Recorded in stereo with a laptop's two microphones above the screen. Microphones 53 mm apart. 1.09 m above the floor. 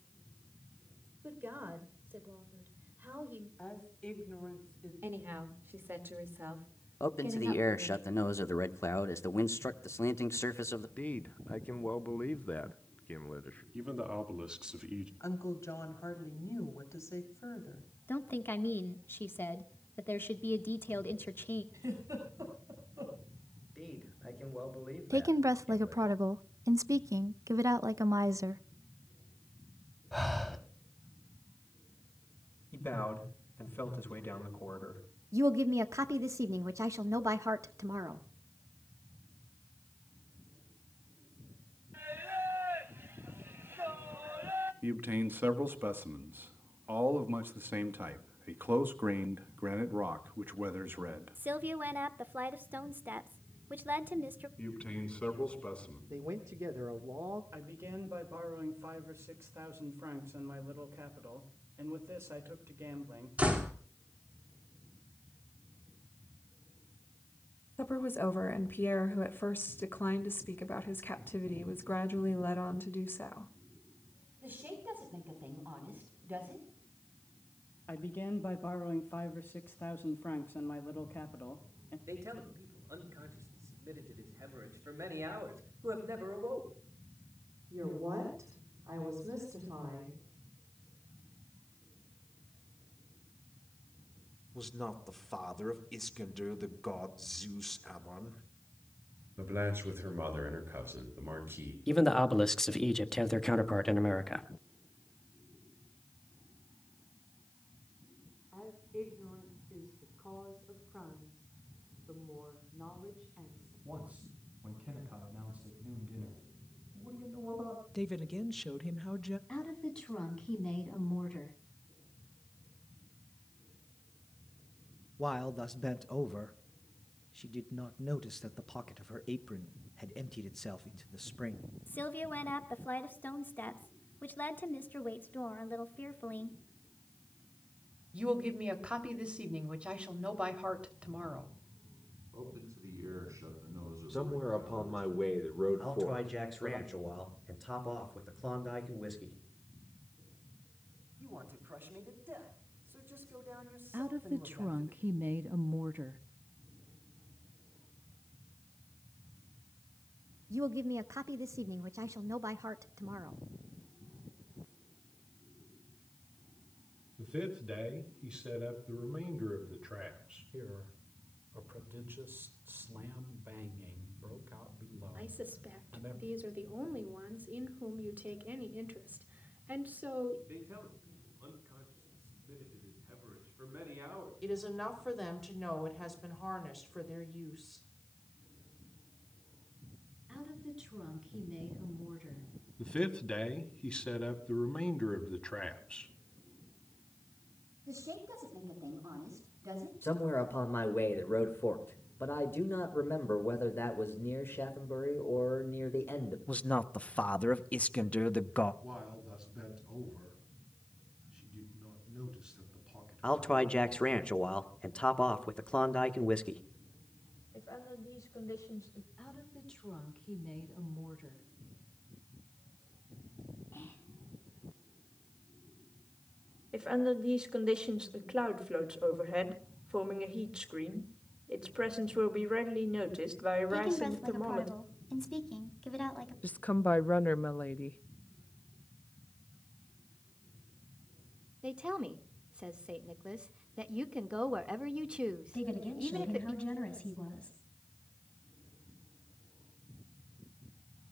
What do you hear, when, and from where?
1.2 s a woman speaking: 40° right (ahead or behind), 3.5 m
3.6 s a woman speaking: 20° left (ahead or behind), 3.5 m
5.0 s a woman speaking: 45° right (ahead or behind), 2.0 m
7.0 s a man speaking: 60° left (ahead or behind), 1.1 m
11.0 s a man speaking: 30° left (ahead or behind), 0.7 m
13.7 s a man speaking: 15° right (ahead or behind), 1.7 m
15.2 s a woman speaking: 65° left (ahead or behind), 3.5 m
18.1 s a woman speaking: 40° left (ahead or behind), 1.3 m
21.7 s a giggle: 85° right, 5.5 m
23.8 s a man speaking: 5° left (ahead or behind), 5.5 m
25.1 s a woman speaking: 80° right, 0.5 m
30.1 s breathing: centre (ahead or behind), 3 m
32.7 s a man speaking: 45° left (ahead or behind), 5.5 m
35.3 s a woman speaking: 75° right (ahead or behind), 1.2 m
41.9 s singing: 45° right (ahead or behind), 1.4 m
44.8 s a man speaking: 40° right (ahead or behind), 1.2 m
51.4 s a woman speaking: 40° right (ahead or behind), 1.0 m
54.6 s a man speaking: 25° left (ahead or behind), 3.5 m
56.1 s a man speaking: 70° right (ahead or behind), 1.4 m
57.5 s a man speaking: 60° right (ahead or behind), 1.9 m
63.4 s a door slam: 25° right (ahead or behind), 2 m
67.8 s a woman speaking: 40° left (ahead or behind), 1.7 m
74.4 s a woman speaking: 35° right (ahead or behind), 4 m
77.9 s a man speaking: 45° left (ahead or behind), 1.3 m
82.1 s a man speaking: 70° right (ahead or behind), 5 m
87.7 s a woman speaking: 75° right (ahead or behind), 6.5 m
94.5 s a man speaking: 5° left (ahead or behind), 1.5 m
99.4 s a man speaking: 50° right (ahead or behind), 6 m
101.9 s a man speaking: 10° left (ahead or behind), 1.4 m
108.5 s a woman speaking: centre (ahead or behind), 4 m
113.8 s a man speaking: 30° right (ahead or behind), 6 m
117.9 s a woman speaking: 5° left (ahead or behind), 0.8 m
119.5 s a woman speaking: 15° left (ahead or behind), 7.5 m
125.2 s a man speaking: 5° left (ahead or behind), 0.5 m
131.9 s a woman speaking: 35° left (ahead or behind), 1.5 m
138.1 s a woman speaking: 20° right (ahead or behind), 3 m
142.3 s a man speaking: 85° right, 8 m
144.1 s a man speaking: 5° left (ahead or behind), 1.3 m
145.8 s a man speaking: centre (ahead or behind), 5 m
151.2 s a man speaking: 45° right (ahead or behind), 3 m
153.9 s a woman speaking: 40° right (ahead or behind), 0.6 m
160.5 s a woman speaking: 70° right (ahead or behind), 0.8 m
167.2 s a man speaking: 20° right (ahead or behind), 2.5 m
170.5 s a man speaking: 45° right (ahead or behind), 3.5 m
175.2 s a woman speaking: 35° right (ahead or behind), 2.5 m
180.5 s a man speaking: 45° right (ahead or behind), 9.5 m
184.4 s a woman speaking: centre (ahead or behind), 3 m
190.3 s a woman speaking: 15° right (ahead or behind), 10 m
192.8 s a man speaking: 15° left (ahead or behind), 2.5 m
197.9 s a woman speaking: 80° right, 7 m
200.0 s a man speaking: 45° left (ahead or behind), 1.6 m
206.5 s a man speaking: 25° left (ahead or behind), 0.7 m
208.8 s a man speaking: 15° right (ahead or behind), 8 m
213.2 s a man speaking: 20° left (ahead or behind), 1.1 m
217.5 s a woman speaking: 85° left, 4.5 m
219.2 s a woman speaking: 15° left (ahead or behind), 3 m
223.7 s whispering: 45° left (ahead or behind), 8.5 m
226.7 s a woman speaking: 15° right (ahead or behind), 1.9 m
233.7 s a woman speaking: 5° left (ahead or behind), 3 m
236.4 s a woman speaking: 25° left (ahead or behind), 0.5 m
241.6 s a woman speaking: 20° right (ahead or behind), 1.6 m
245.5 s a woman speaking: 25° left (ahead or behind), 4.5 m